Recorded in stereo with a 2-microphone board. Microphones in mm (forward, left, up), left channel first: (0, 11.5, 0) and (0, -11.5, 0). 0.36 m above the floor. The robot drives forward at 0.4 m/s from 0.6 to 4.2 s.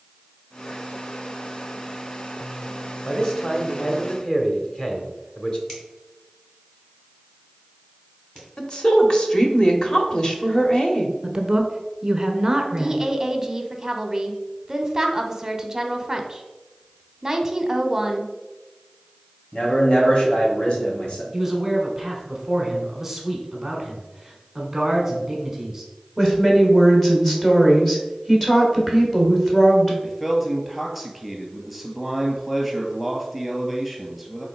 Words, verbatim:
By this time the end of the period came, at which It's so extremely accomplished for her age. But the book you have not read. D A A G for cavalry, then staff officer to General French. nineteen oh one. Never, never should I have risen of myself. He was aware of a path before him, of a suite about him, of guards and dignities. With many words and stories, he taught the people who thronged. He felt intoxicated with the sublime pleasure of lofty elevations, with a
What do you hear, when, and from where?
3.0 s a man speaking: 30° left (ahead or behind), 1.6 m; by 5.6 s 35° left (ahead or behind), 1.4 m
5.7 s a finger snap: 25° left (ahead or behind), 3 m
8.6 s a woman speaking: 40° left (ahead or behind), 1.1 m
11.2 s a woman speaking: 25° right (ahead or behind), 0.9 m
12.8 s a woman speaking: 20° right (ahead or behind), 0.8 m
19.5 s a man speaking: 45° left (ahead or behind), 2 m
21.3 s a man speaking: 10° right (ahead or behind), 1.5 m
26.2 s a woman speaking: 15° left (ahead or behind), 1.9 m
30.0 s a man speaking: centre (ahead or behind), 1.9 m